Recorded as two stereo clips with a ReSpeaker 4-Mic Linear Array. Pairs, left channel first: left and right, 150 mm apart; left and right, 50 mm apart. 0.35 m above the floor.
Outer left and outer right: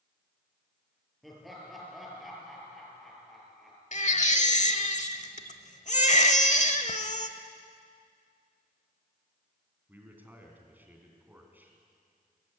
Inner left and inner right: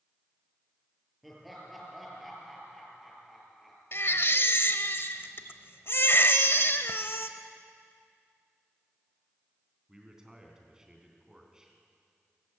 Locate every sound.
1.2 s laughter: centre (ahead or behind), 6.5 m
3.9 s a baby crying: 50° left (ahead or behind), 1.0 m
9.9 s a man speaking: 10° right (ahead or behind), 3.5 m